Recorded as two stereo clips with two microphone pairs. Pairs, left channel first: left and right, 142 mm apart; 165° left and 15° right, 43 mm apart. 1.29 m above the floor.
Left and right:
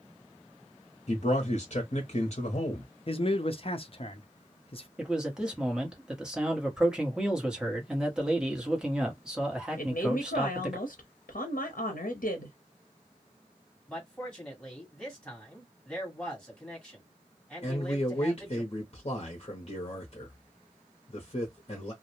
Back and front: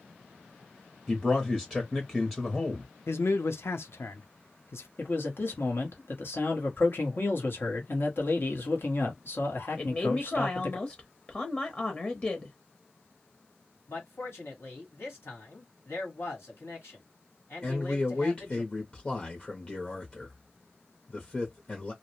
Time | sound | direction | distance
1.1 | a man speaking | 90° left | 0.7 m
3.1 | a man speaking | 140° left | 0.6 m
5.0 | a man speaking | 170° right | 1.0 m
9.8 | a woman speaking | 105° left | 0.7 m
13.9 | a man speaking | 175° left | 1.4 m
17.6 | a man speaking | 110° left | 0.7 m